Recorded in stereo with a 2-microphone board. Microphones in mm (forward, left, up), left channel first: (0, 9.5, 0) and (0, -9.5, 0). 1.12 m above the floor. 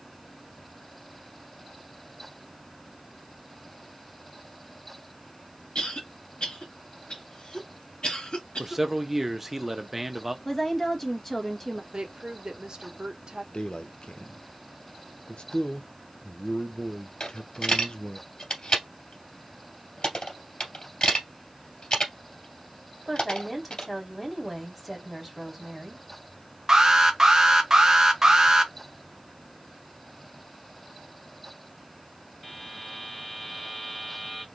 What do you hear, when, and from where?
5.8 s a cough: 55° left (ahead or behind), 2.5 m
8.6 s a man speaking: 10° right (ahead or behind), 0.8 m
10.4 s a woman speaking: 15° left (ahead or behind), 1.7 m
11.9 s a woman speaking: 50° right (ahead or behind), 1.4 m
13.5 s a man speaking: 55° left (ahead or behind), 0.9 m
17.2 s a dropped coin: 45° left (ahead or behind), 2.5 m
23.1 s a woman speaking: centre (ahead or behind), 2.5 m
26.7 s an alarm: 30° right (ahead or behind), 1.0 m
32.4 s a buzzer: 5° left (ahead or behind), 1.7 m